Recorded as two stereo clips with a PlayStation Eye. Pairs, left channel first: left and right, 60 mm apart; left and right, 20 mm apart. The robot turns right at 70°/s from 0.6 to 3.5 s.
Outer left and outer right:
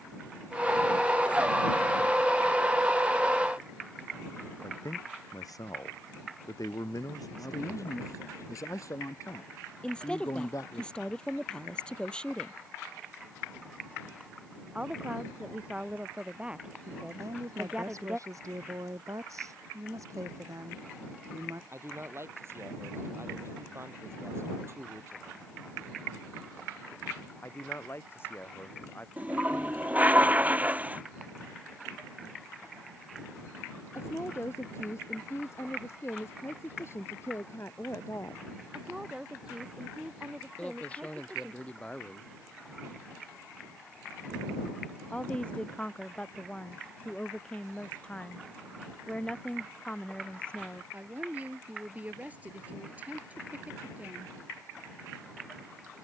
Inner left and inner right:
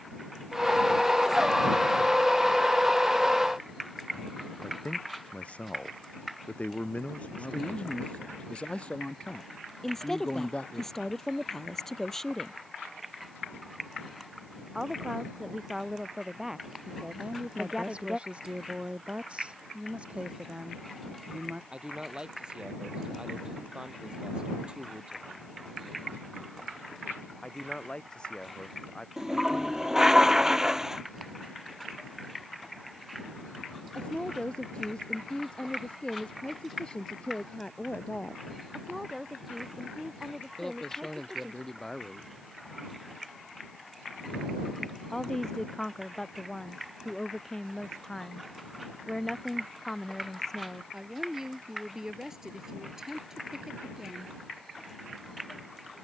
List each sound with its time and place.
4.6 s a man speaking: 80° left
7.4 s a man speaking: 60° left (ahead or behind)
9.8 s a woman speaking: 15° left (ahead or behind)
14.8 s a woman speaking: 20° right (ahead or behind)
17.2 s a woman speaking: 60° right (ahead or behind)
21.7 s a man speaking: 45° right (ahead or behind)
27.4 s a man speaking: 40° left (ahead or behind)
29.2 s a toilet flushing: 25° right (ahead or behind)
34.0 s a woman speaking: 45° left (ahead or behind)
38.7 s a woman speaking: 15° right (ahead or behind)
40.6 s a man speaking: 20° left (ahead or behind)
45.1 s a woman speaking: 15° left (ahead or behind)
50.9 s a woman speaking: 25° right (ahead or behind)